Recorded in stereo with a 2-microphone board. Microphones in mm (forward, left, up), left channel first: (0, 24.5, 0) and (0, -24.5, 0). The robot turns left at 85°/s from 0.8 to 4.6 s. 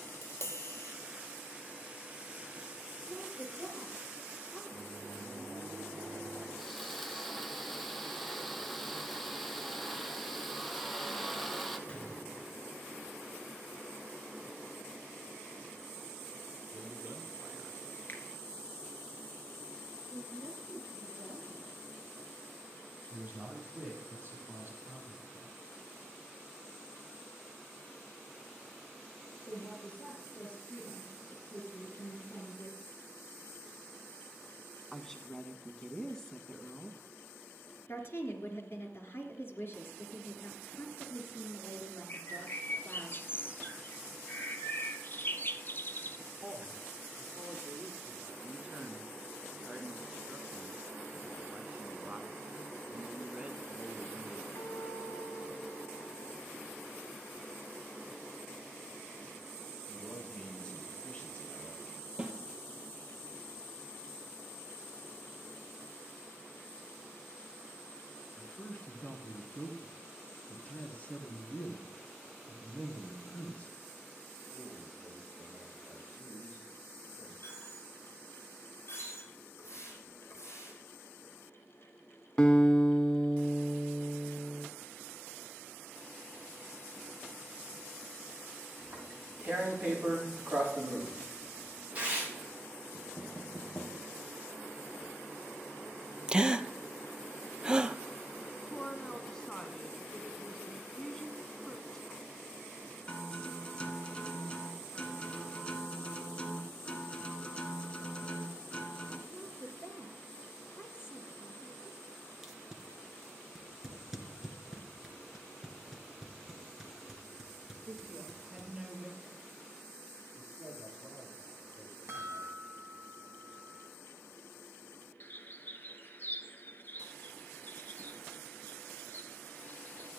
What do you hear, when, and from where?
0.1 s tapping: 70° left (ahead or behind), 0.7 m; by 0.9 s 80° left, 0.7 m
3.1 s a woman speaking: 15° left (ahead or behind), 5 m; by 4.6 s 30° left (ahead or behind), 5 m
4.7 s a microwave: 10° right (ahead or behind), 6 m
6.6 s sawing: centre (ahead or behind), 1.2 m
11.9 s a gunshot: 25° left (ahead or behind), 2 m
16.7 s a man speaking: 45° right (ahead or behind), 2 m
18.1 s a finger snap: 35° left (ahead or behind), 2.5 m
20.1 s a woman speaking: 60° left (ahead or behind), 6.5 m
23.1 s a man speaking: 45° right (ahead or behind), 5.5 m
29.5 s a woman speaking: 30° left (ahead or behind), 4 m
34.9 s a woman speaking: 10° left (ahead or behind), 1.4 m
37.9 s a woman speaking: 50° left (ahead or behind), 3 m
42.1 s a bird: 50° left (ahead or behind), 0.9 m
46.3 s a man speaking: 35° right (ahead or behind), 3 m
48.4 s a man speaking: 25° right (ahead or behind), 1.3 m
54.5 s a guitar: 50° left (ahead or behind), 3 m
59.9 s a man speaking: 20° left (ahead or behind), 5 m
62.2 s a snare drum: 20° right (ahead or behind), 2.5 m
68.4 s a man speaking: 30° left (ahead or behind), 1.7 m
74.5 s a man speaking: centre (ahead or behind), 8 m
77.4 s a dropped coin: 50° left (ahead or behind), 7 m
78.9 s a splash: 65° left (ahead or behind), 3.5 m
82.4 s a guitar: 20° left (ahead or behind), 0.8 m
88.8 s tearing paper: 25° right (ahead or behind), 8 m
92.9 s knocking: 40° left (ahead or behind), 3 m
96.3 s a gasp: 20° right (ahead or behind), 0.6 m
98.7 s a woman speaking: 10° left (ahead or behind), 1.1 m
103.1 s a guitar: 20° left (ahead or behind), 1.8 m
109.3 s a woman speaking: 45° left (ahead or behind), 3 m
112.4 s tape being pulled: 5° right (ahead or behind), 2.5 m
117.9 s a woman speaking: 15° right (ahead or behind), 4 m
120.3 s a man speaking: 30° right (ahead or behind), 5.5 m
122.1 s a chime: 65° right (ahead or behind), 2.5 m
125.2 s a bird: 40° left (ahead or behind), 1.4 m